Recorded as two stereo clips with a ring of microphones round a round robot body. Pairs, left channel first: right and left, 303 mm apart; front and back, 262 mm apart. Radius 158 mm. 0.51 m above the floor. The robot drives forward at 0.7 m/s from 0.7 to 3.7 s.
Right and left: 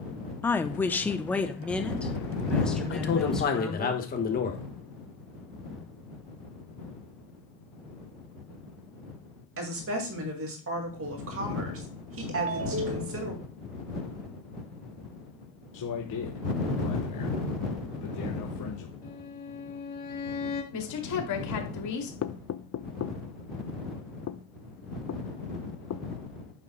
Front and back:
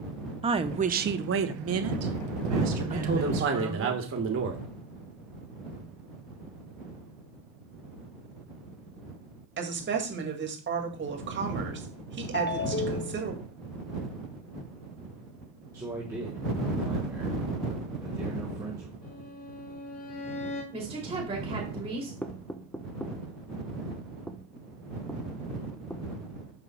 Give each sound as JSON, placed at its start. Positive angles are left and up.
{"t": 0.4, "sound": "a woman speaking", "azimuth_deg": -165, "distance_m": 0.7}
{"t": 2.9, "sound": "a man speaking", "azimuth_deg": -125, "distance_m": 1.1}
{"t": 9.6, "sound": "a woman speaking", "azimuth_deg": 135, "distance_m": 2.0}
{"t": 12.3, "sound": "a ringtone", "azimuth_deg": 50, "distance_m": 0.9}
{"t": 15.7, "sound": "a man speaking", "azimuth_deg": -100, "distance_m": 1.3}
{"t": 19.0, "sound": "a violin", "azimuth_deg": -30, "distance_m": 2.0}
{"t": 20.7, "sound": "a woman speaking", "azimuth_deg": -110, "distance_m": 2.5}
{"t": 22.2, "sound": "knocking", "azimuth_deg": -80, "distance_m": 0.5}